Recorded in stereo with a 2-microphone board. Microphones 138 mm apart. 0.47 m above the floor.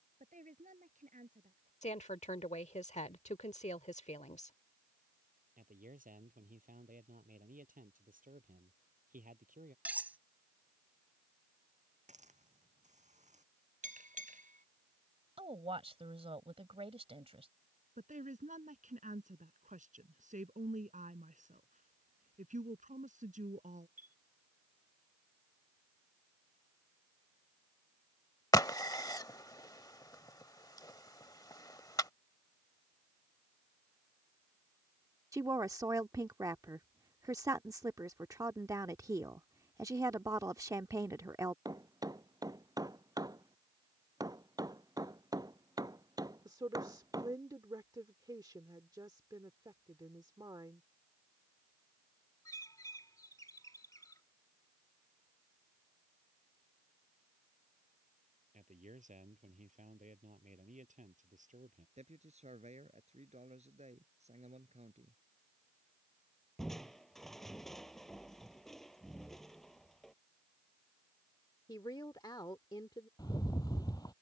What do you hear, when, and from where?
0.2 s a woman speaking: 65° right (ahead or behind)
1.8 s a woman speaking: 55° left (ahead or behind)
5.6 s a man speaking: 75° right (ahead or behind)
9.8 s cutlery clinking: 10° right (ahead or behind)
12.1 s a hiss: 60° right (ahead or behind)
13.8 s a bell: 65° right (ahead or behind)
15.4 s a woman speaking: 45° right (ahead or behind)
18.0 s a woman speaking: 65° right (ahead or behind)
24.0 s a chime: 75° right (ahead or behind)
28.5 s a crack: 25° left (ahead or behind)
35.3 s a woman speaking: 25° right (ahead or behind)
41.6 s a thud: 25° right (ahead or behind)
46.5 s a woman speaking: 30° right (ahead or behind)
52.5 s a bird: 25° left (ahead or behind)
58.5 s a man speaking: 65° right (ahead or behind)
62.0 s a man speaking: 50° right (ahead or behind)
66.6 s crushing: 5° left (ahead or behind)
71.7 s a woman speaking: 30° left (ahead or behind)
73.2 s a rattle: 25° left (ahead or behind)